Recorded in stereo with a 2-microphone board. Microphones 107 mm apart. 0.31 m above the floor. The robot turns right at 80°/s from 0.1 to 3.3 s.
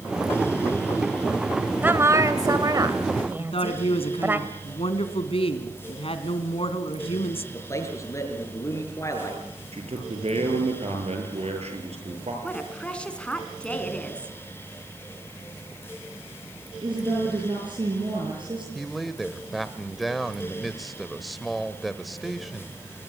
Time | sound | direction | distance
1.8 | a woman speaking | 155° right | 1.5 m
3.4 | a woman speaking | 60° left (ahead or behind) | 2.5 m
7.5 | a man speaking | 30° left (ahead or behind) | 6.5 m
9.7 | a man speaking | 75° right (ahead or behind) | 8 m
12.4 | a woman speaking | 10° left (ahead or behind) | 3.5 m
16.8 | a woman speaking | 50° right (ahead or behind) | 6 m
18.8 | a man speaking | centre (ahead or behind) | 0.9 m